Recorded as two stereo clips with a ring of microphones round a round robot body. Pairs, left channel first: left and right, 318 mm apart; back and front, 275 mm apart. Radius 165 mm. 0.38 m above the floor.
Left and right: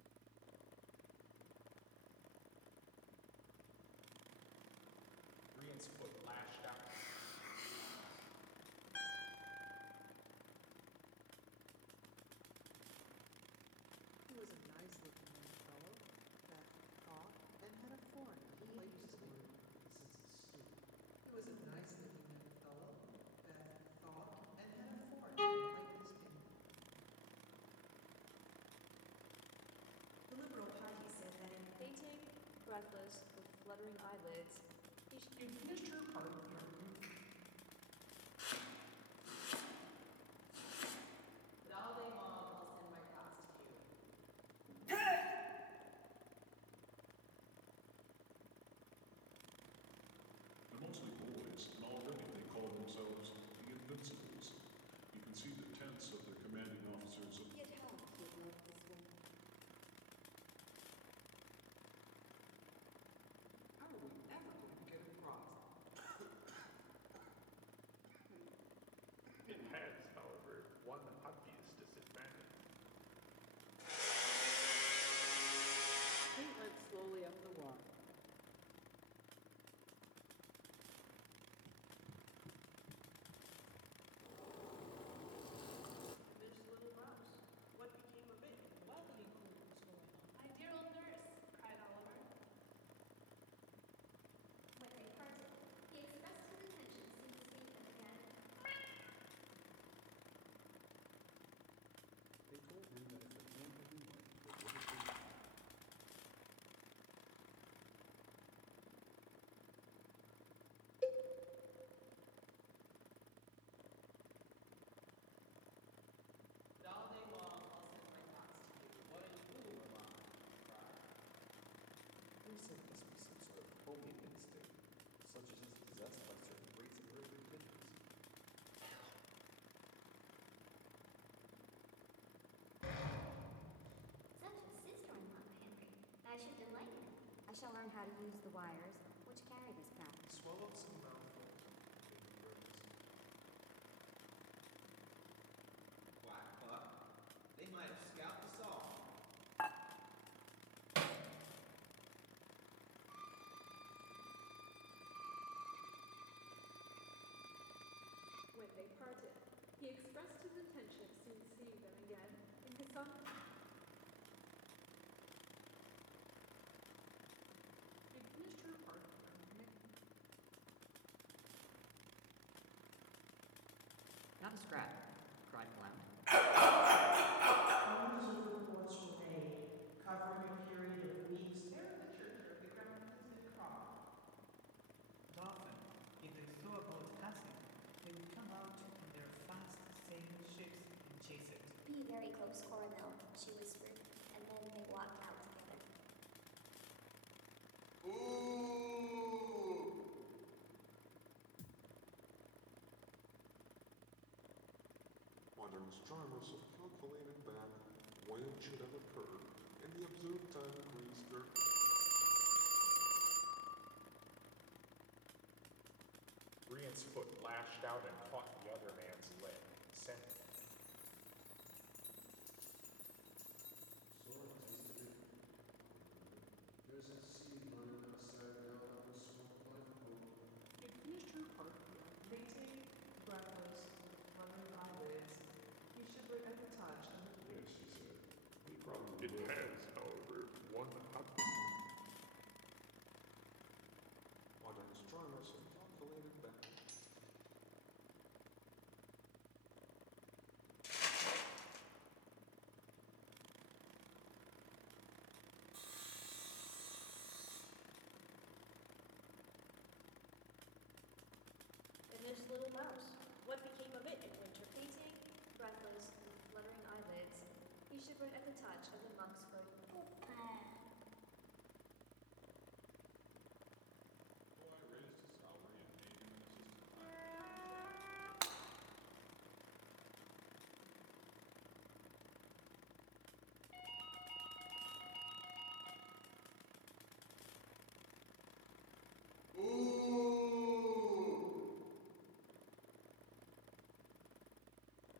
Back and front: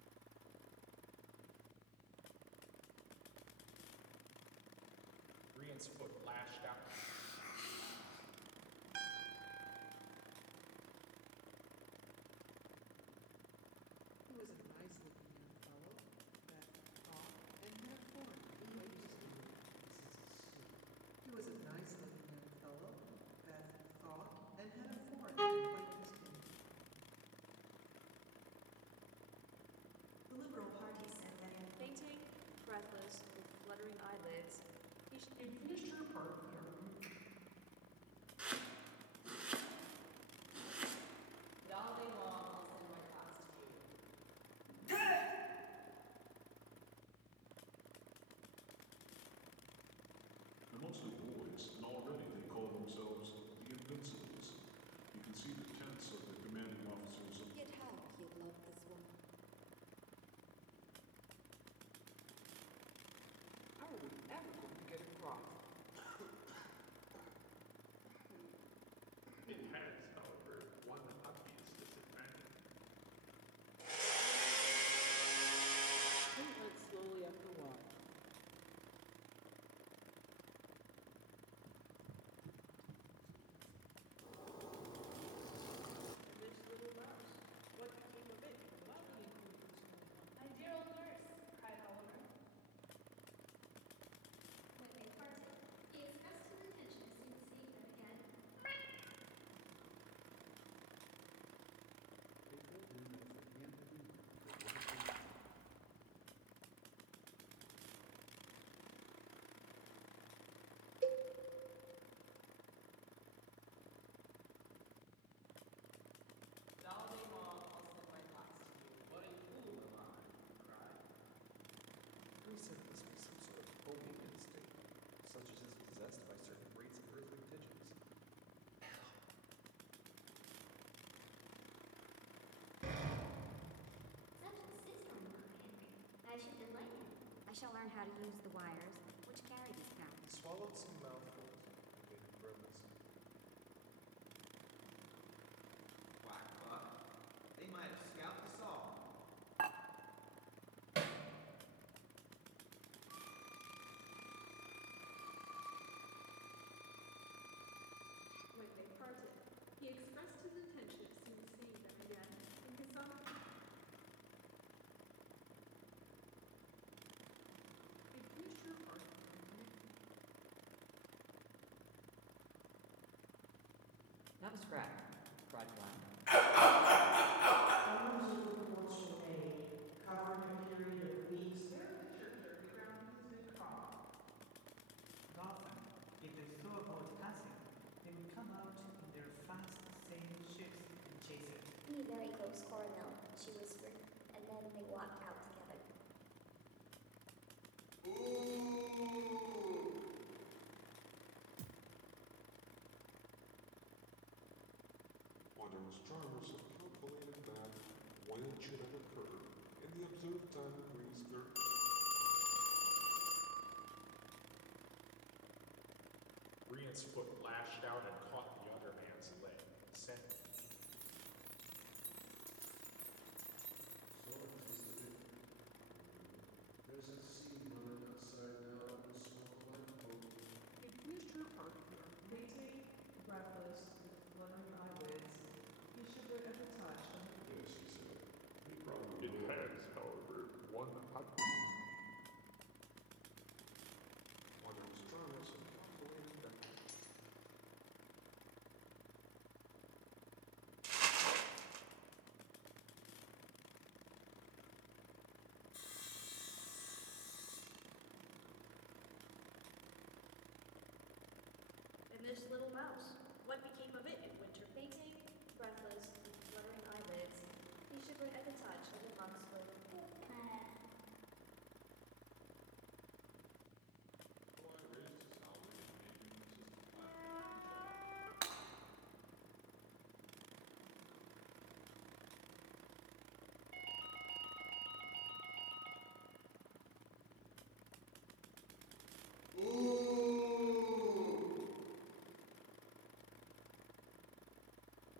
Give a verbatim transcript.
Brienne's foot lashed out. He was a nice-looking young fellow, that talked and had a form. He used to He was a nice-looking young fellow, that talked and had a form. The Liberal Party said that in fainting, breathless, with fluttering eyelids, he should you finished your part in your room. But all day long, I'll send my thoughts to you. They're mostly boys, and already they call themselves the Invincibles. You can see the tents of the commanding officers of... Yet how you love this woman? How are we ever going to get across? It has, however, one obvious disadvantage. He went slowly up the walk. This little mouse, what became of it? Why would he prove this one? My dear old nurse, cried Oliver. When they parted, he expressed his intention to see the scene again. They told him that if they can't believe it, they would have been. All day long, I'll send my thoughts to you. What a fool am I, he cried. He said this was some sort of homing instinct, such as is possessed by certain breeds of earthly pigeons. Such a sister-in-law, Henry. I should delight him. I shall learn how to use the wires which carry this power. He swallowed some mouthful and gave her rose. Black Buck, they might have scalped us all. When they parted, he expressed his intention of soon seeing them again in his own. It finished her heart for him. Not a scrap, cried one. Arms over the watchful aid, covering a period of weeks, there in the church are the ground is a car. Often, if they saw a boat passing, they would come out in their fast-sailing ships and chase it. Be very close, Coronel, she whispered, and then they walked out together. Ooh! Under Miss Chalmers calculated that when it should have occurred, and the observed time agrees their... Brienne's foot lashed out and caught the other man's leg, sent it. Sword twisted it. There's a sea running outside now on the small white boat. It finished her heart here, fainting, breathless, with fluttering eyelids. He shivered at the touch of the yes, she said. He probably it has, however, one obvious. Under Miss Chalmers calculated that. And this little mouse, what became of it in winter? Fainting, breathless, with fluttering eyelids, he shivered at the touch of the monk's foot.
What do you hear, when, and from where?
5.5 s a man speaking: 50° left, 2 m
6.8 s a hiss: 150° left, 1.2 m
8.9 s a piano: 5° left, 0.9 m
14.3 s a woman speaking: 160° right, 0.9 m
18.5 s a man speaking: 160° left, 1.7 m
21.2 s a woman speaking: 80° left, 4.5 m
25.4 s a violin: 115° left, 1.3 m
30.3 s a woman speaking: 150° right, 3.5 m
31.8 s a woman speaking: 20° left, 1.1 m
35.4 s a woman speaking: 115° right, 2.5 m
37.0 s a finger snap: 115° left, 3.5 m
38.4 s chopping: 85° left, 1.4 m
41.6 s a woman speaking: 65° left, 4 m
44.7 s a shout: 175° left, 2.5 m
50.7 s a man speaking: 140° right, 2.5 m
57.5 s a woman speaking: 40° left, 1.4 m
63.8 s a woman speaking: 100° left, 1.7 m
66.0 s a cough: 110° right, 1.5 m
69.5 s a man speaking: 175° right, 1.8 m
73.8 s a blender: 120° left, 2.5 m
76.4 s a woman speaking: 170° left, 0.8 m
81.7 s running footsteps: 90° right, 0.7 m; by 84.1 s 45° left, 3 m
84.2 s a zipper: 135° left, 0.6 m
86.3 s a woman speaking: 125° left, 1.5 m
88.8 s a woman speaking: 160° right, 2 m
90.3 s a woman speaking: 125° right, 3 m
94.8 s a woman speaking: 175° left, 4.5 m
98.6 s a cat meowing: 120° left, 1.1 m
102.5 s a man speaking: 165° right, 1.1 m
104.3 s a splash: 60° left, 0.8 m
111.0 s a cowbell: 10° right, 0.7 m
116.8 s a woman speaking: 145° right, 3.5 m
119.1 s a man speaking: 25° left, 2.0 m
122.4 s a man speaking: 35° left, 2.0 m
128.8 s whispering: 25° right, 0.9 m
132.8 s a sliding door: 65° left, 1.3 m
134.4 s a woman speaking: 135° right, 3 m
137.5 s a woman speaking: 15° left, 1.1 m
140.2 s a man speaking: 80° left, 1.9 m
146.2 s a man speaking: 160° right, 4 m
149.6 s dishes clattering: 15° left, 0.5 m
150.9 s hammering: 55° right, 0.5 m
153.1 s a violin: 175° right, 1.1 m
158.5 s a woman speaking: 170° left, 1.1 m
163.2 s a thud: 80° left, 5 m
168.1 s a woman speaking: 130° right, 1.5 m
174.4 s a man speaking: 65° right, 1.0 m
176.3 s a dog barking: 155° right, 3 m
177.8 s a woman speaking: 135° right, 5.5 m
181.7 s a woman speaking: 130° right, 3.5 m
185.3 s a man speaking: 155° right, 3 m
191.8 s a woman speaking: 90° right, 1.6 m
198.0 s a shout: straight behind, 3 m
201.6 s a thud: 30° left, 0.5 m
205.6 s a man speaking: 155° right, 1.4 m
211.6 s a phone ringing: 130° right, 0.7 m
216.7 s a man speaking: 175° right, 1.6 m
220.3 s keys jangling: 100° left, 4 m
224.1 s a man speaking: 140° left, 3.5 m
230.8 s a woman speaking: 120° right, 1.1 m
232.3 s a woman speaking: 130° right, 1.6 m
237.4 s a man speaking: 15° left, 2 m
239.2 s a man speaking: 125° right, 0.9 m
241.4 s a guitar: 175° left, 4 m
244.6 s a man speaking: 155° left, 1.8 m
246.6 s a dropped coin: 165° right, 1.4 m
250.8 s crumpling: 30° left, 0.7 m
255.7 s sawing: 165° right, 1.4 m
262.1 s a woman speaking: 160° left, 1.2 m
264.8 s a woman speaking: 50° right, 1.4 m
269.9 s a child speaking: 65° right, 1.1 m
274.6 s a man speaking: 155° right, 2 m
276.9 s a flute: 175° right, 1.2 m
278.4 s breaking glass: 55° right, 0.8 m
283.7 s a ringtone: 15° left, 2.5 m
289.5 s a shout: 150° left, 5.5 m